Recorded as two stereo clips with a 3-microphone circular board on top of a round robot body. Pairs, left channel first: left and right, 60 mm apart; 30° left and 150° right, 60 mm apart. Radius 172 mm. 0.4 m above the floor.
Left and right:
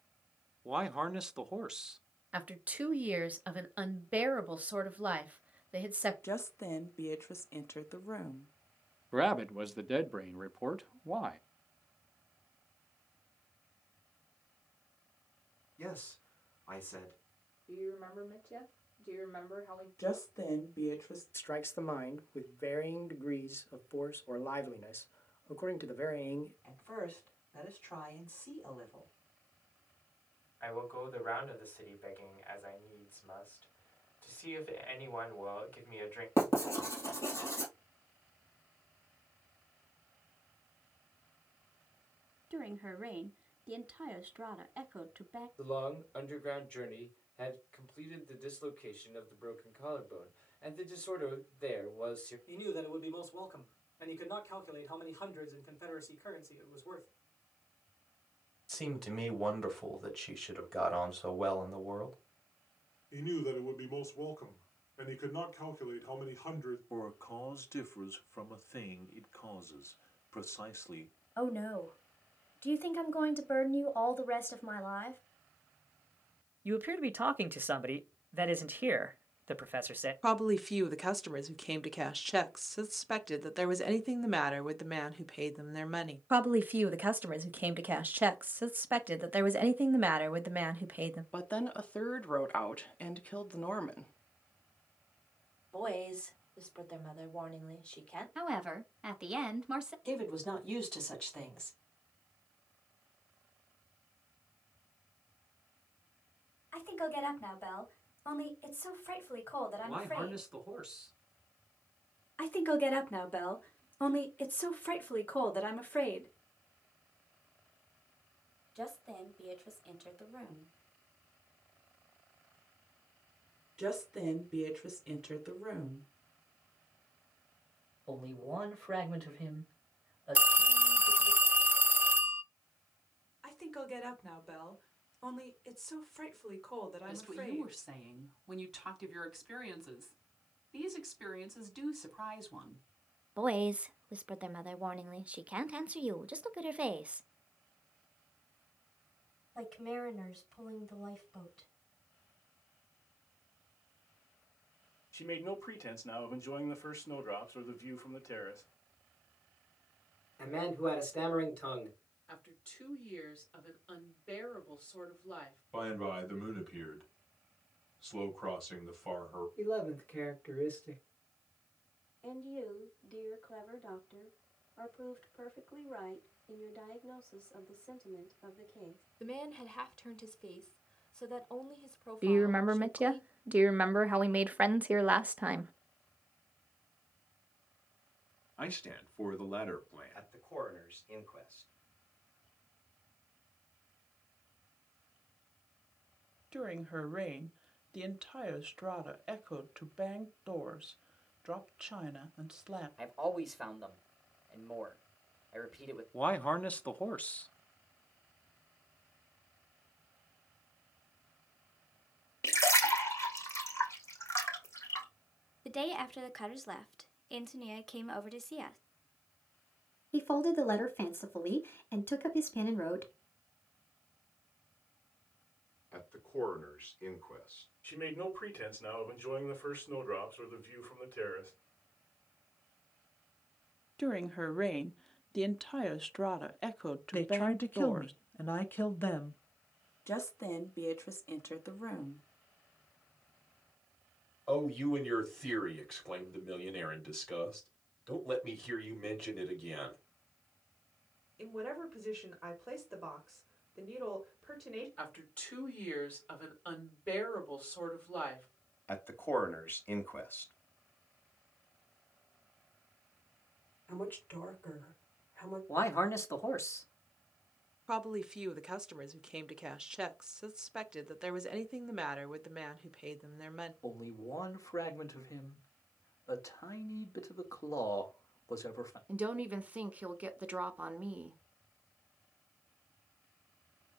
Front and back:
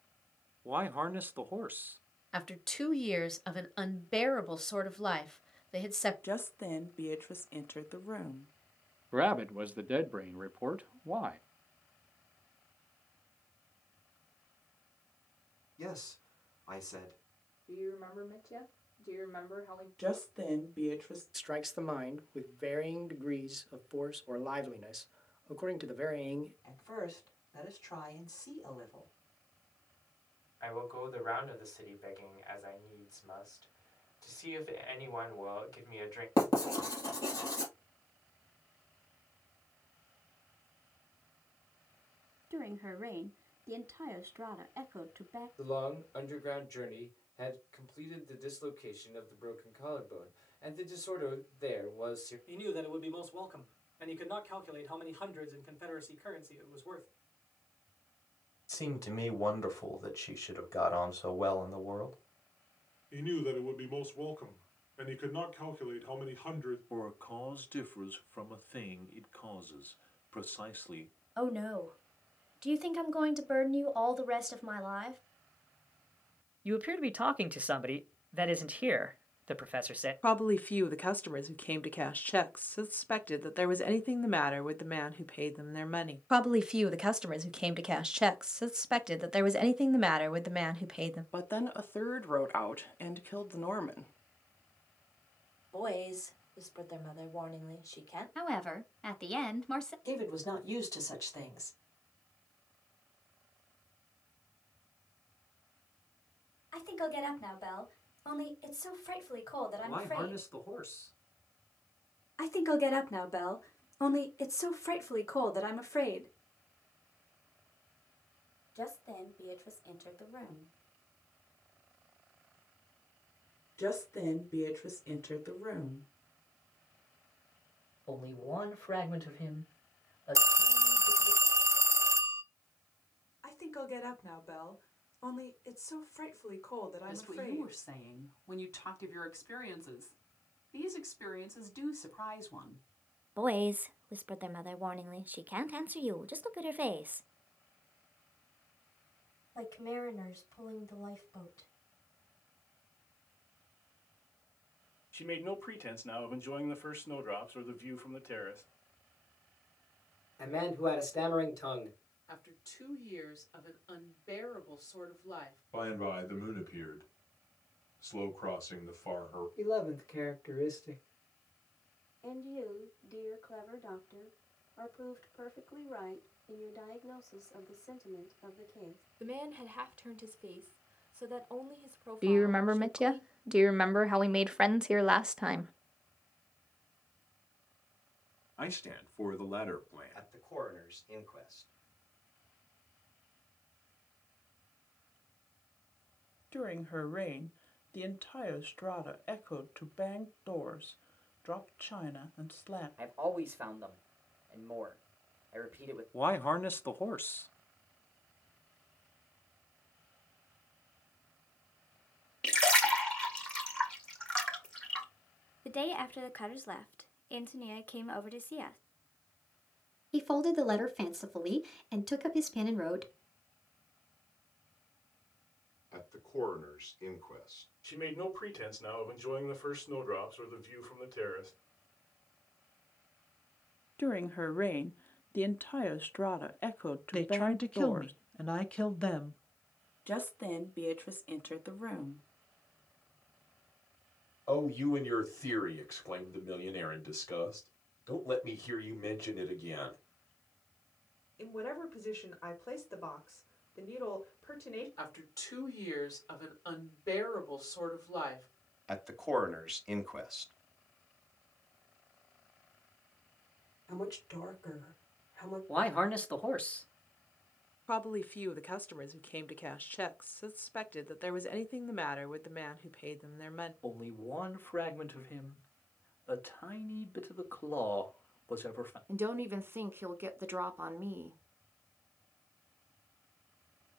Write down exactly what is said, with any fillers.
Why harness the horse? After two years of an unbearable sort of life, they had separated. Just then Beatrice entered the room. Rabbit was the dead brain report. Why? Yes, I said. Do you remember, Mitya? Do you remember how we... Just then Beatrice strikes the mind with varying degrees of force or liveliness, according to the varying... At first, let us try and see a little. I will go the round of the city begging, as I needs must, to see if anyone will give me a drink. During her reign, the entire strata echoed to back. The long underground journey had completed the dislocation of the broken collarbone, and the disorder there was... He knew that it would be most welcome, and he could not calculate how many hundreds in Confederacy currency it was worth. It seemed to me wonderful that she should have got on so well in the world. He knew that it would be most welcome, and he could not calculate how many hundreds... For a cause differs from a thing it causes, precisely. Oh no. Do you think I'm going to burden you all the rest of my life? You appear to be talking to somebody that isn't here, the professor said. Probably few of the customers who came to cash checks suspected that there was anything the matter with the man who paid them their money. Probably few of the customers who came to cash checks suspected that there was anything the matter with the man who paid them. But then a third rode out and killed the Norman. Boys, whispered their mother warningly, she can't. However, at the end, Marcel... David was not used to such things. I think I'll get up now, Belle. Only, it's so frightfully cold that I'm Why afraid... Why harness the horse? I think I'll get up now, Belle. Only, it's so frightfully cold that I'm afraid. Just then, Beatrice entered the room. Just then, Beatrice entered the room. Only one fragment of him. A I think I'll get up now, Belle. Only, it's so frightfully cold that I'm That's afraid. That's what you were saying when you talked of your experiences. These experiences do surprise one. Boys, whispered their mother warningly, she can't answer you. Just look at her face. Like mariners pulling the lifeboat. She made no pretense now of enjoying the first snowdrops or the view from the terrace. A man who had a stammering tongue. After two years of an unbearable sort of life. By and by, the moon appeared, slow crossing the far horizon. Eleventh characteristic. And you, dear clever doctor, are proved perfectly right in your diagnosis of the sentiment of the case. The man had half turned his face, so that only his profile... Do you remember, Mitya? Do you remember how we made friends here last time? I stand for the latter plan. At the coroner's inquest. During her reign, the entire strata echoed to banged doors, dropped china, and slammed. I've always found them, and more. I repeat it with... Why harness the horse? The day after the Cutters left, Antonia came over to see us. He folded the letter fancifully and took up his pen and wrote, At the coroner's inquest. She made no pretense now of enjoying the first snowdrops or the view from the terrace. During her reign, the entire strata echoed to They tried to kill me, and I killed them. Just then, Beatrice entered the room. Oh, you and your theory, exclaimed the millionaire in disgust. Don't let me hear you mention it again. In whatever position I placed the box, the needle pertinate... After two years of an unbearable sort of life. At the coroner's inquest. How much darker? How much... Why harness the horse? Probably few of the customers who came to cash checks suspected that there was anything the matter with the man who paid them their money. Only one fragment of him, a tiny bit of a claw, was ever found. And don't even think he'll get the drop on me.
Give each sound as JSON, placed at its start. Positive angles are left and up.
{"t": 0.7, "sound": "a man speaking", "azimuth_deg": -160, "distance_m": 0.8}
{"t": 2.3, "sound": "a woman speaking", "azimuth_deg": -45, "distance_m": 1.0}
{"t": 6.2, "sound": "a woman speaking", "azimuth_deg": 65, "distance_m": 1.0}
{"t": 9.1, "sound": "a man speaking", "azimuth_deg": -175, "distance_m": 0.8}
{"t": 15.8, "sound": "a man speaking", "azimuth_deg": 30, "distance_m": 4.5}
{"t": 17.7, "sound": "a woman speaking", "azimuth_deg": 25, "distance_m": 1.8}
{"t": 20.0, "sound": "a woman speaking", "azimuth_deg": 120, "distance_m": 1.4}
{"t": 21.3, "sound": "a man speaking", "azimuth_deg": 125, "distance_m": 1.2}
{"t": 26.6, "sound": "a woman speaking", "azimuth_deg": 25, "distance_m": 4.0}
{"t": 30.6, "sound": "a man speaking", "azimuth_deg": 30, "distance_m": 4.5}
{"t": 36.4, "sound": "writing", "azimuth_deg": 50, "distance_m": 2.5}
{"t": 42.5, "sound": "a woman speaking", "azimuth_deg": -140, "distance_m": 1.2}
{"t": 45.6, "sound": "a man speaking", "azimuth_deg": 20, "distance_m": 3.5}
{"t": 52.5, "sound": "a man speaking", "azimuth_deg": 75, "distance_m": 2.5}
{"t": 58.7, "sound": "a man speaking", "azimuth_deg": 5, "distance_m": 2.5}
{"t": 63.1, "sound": "a man speaking", "azimuth_deg": 85, "distance_m": 2.5}
{"t": 66.9, "sound": "a man speaking", "azimuth_deg": 80, "distance_m": 1.4}
{"t": 71.4, "sound": "a woman speaking", "azimuth_deg": 125, "distance_m": 1.5}
{"t": 76.7, "sound": "a man speaking", "azimuth_deg": -105, "distance_m": 0.8}
{"t": 80.2, "sound": "a woman speaking", "azimuth_deg": 0, "distance_m": 0.9}
{"t": 86.3, "sound": "a woman speaking", "azimuth_deg": -85, "distance_m": 0.9}
{"t": 91.3, "sound": "a woman speaking", "azimuth_deg": 45, "distance_m": 1.1}
{"t": 95.7, "sound": "a woman speaking", "azimuth_deg": 20, "distance_m": 2.5}
{"t": 98.3, "sound": "a woman speaking", "azimuth_deg": -30, "distance_m": 1.4}
{"t": 100.0, "sound": "a woman speaking", "azimuth_deg": 10, "distance_m": 4.0}
{"t": 106.7, "sound": "a woman speaking", "azimuth_deg": 35, "distance_m": 4.0}
{"t": 109.8, "sound": "a man speaking", "azimuth_deg": -10, "distance_m": 2.5}
{"t": 112.4, "sound": "a woman speaking", "azimuth_deg": 35, "distance_m": 1.6}
{"t": 118.8, "sound": "a woman speaking", "azimuth_deg": 0, "distance_m": 3.0}
{"t": 123.8, "sound": "a woman speaking", "azimuth_deg": -5, "distance_m": 4.0}
{"t": 128.1, "sound": "a man speaking", "azimuth_deg": 5, "distance_m": 2.5}
{"t": 130.3, "sound": "a phone ringing", "azimuth_deg": -145, "distance_m": 0.9}
{"t": 133.4, "sound": "a woman speaking", "azimuth_deg": 5, "distance_m": 1.8}
{"t": 137.1, "sound": "a woman speaking", "azimuth_deg": 0, "distance_m": 3.0}
{"t": 143.4, "sound": "a woman speaking", "azimuth_deg": -135, "distance_m": 0.8}
{"t": 149.6, "sound": "a woman speaking", "azimuth_deg": 5, "distance_m": 4.0}
{"t": 155.1, "sound": "a man speaking", "azimuth_deg": 70, "distance_m": 1.8}
{"t": 160.4, "sound": "a man speaking", "azimuth_deg": 20, "distance_m": 4.0}
{"t": 162.3, "sound": "a woman speaking", "azimuth_deg": 20, "distance_m": 3.0}
{"t": 165.7, "sound": "a man speaking", "azimuth_deg": 5, "distance_m": 3.5}
{"t": 169.6, "sound": "a man speaking", "azimuth_deg": 30, "distance_m": 4.0}
{"t": 172.2, "sound": "a woman speaking", "azimuth_deg": 15, "distance_m": 3.5}
{"t": 179.2, "sound": "a woman speaking", "azimuth_deg": 155, "distance_m": 1.4}
{"t": 182.2, "sound": "a woman speaking", "azimuth_deg": -90, "distance_m": 0.8}
{"t": 188.6, "sound": "a man speaking", "azimuth_deg": 40, "distance_m": 1.7}
{"t": 190.1, "sound": "a man speaking", "azimuth_deg": 25, "distance_m": 4.0}
{"t": 196.5, "sound": "a woman speaking", "azimuth_deg": -15, "distance_m": 1.3}
{"t": 203.0, "sound": "a man speaking", "azimuth_deg": -175, "distance_m": 1.3}
{"t": 206.1, "sound": "a man speaking", "azimuth_deg": 45, "distance_m": 0.9}
{"t": 212.4, "sound": "a splash", "azimuth_deg": 100, "distance_m": 1.8}
{"t": 215.7, "sound": "a woman speaking", "azimuth_deg": 10, "distance_m": 1.2}
{"t": 220.1, "sound": "a woman speaking", "azimuth_deg": 120, "distance_m": 1.8}
{"t": 225.9, "sound": "a man speaking", "azimuth_deg": 25, "distance_m": 4.0}
{"t": 227.8, "sound": "a man speaking", "azimuth_deg": 30, "distance_m": 4.5}
{"t": 234.0, "sound": "a woman speaking", "azimuth_deg": 10, "distance_m": 0.8}
{"t": 237.1, "sound": "a woman speaking", "azimuth_deg": 90, "distance_m": 0.8}
{"t": 240.1, "sound": "a woman speaking", "azimuth_deg": 75, "distance_m": 1.7}
{"t": 244.5, "sound": "a man speaking", "azimuth_deg": 10, "distance_m": 3.0}
{"t": 251.4, "sound": "a woman speaking", "azimuth_deg": 0, "distance_m": 1.7}
{"t": 255.0, "sound": "a woman speaking", "azimuth_deg": 20, "distance_m": 4.0}
{"t": 258.9, "sound": "a man speaking", "azimuth_deg": 125, "distance_m": 1.7}
{"t": 263.9, "sound": "a woman speaking", "azimuth_deg": 35, "distance_m": 4.0}
{"t": 265.7, "sound": "a man speaking", "azimuth_deg": 90, "distance_m": 1.4}
{"t": 267.9, "sound": "a woman speaking", "azimuth_deg": -20, "distance_m": 0.9}
{"t": 273.8, "sound": "a man speaking", "azimuth_deg": 80, "distance_m": 1.5}
{"t": 279.1, "sound": "a woman speaking", "azimuth_deg": -140, "distance_m": 1.3}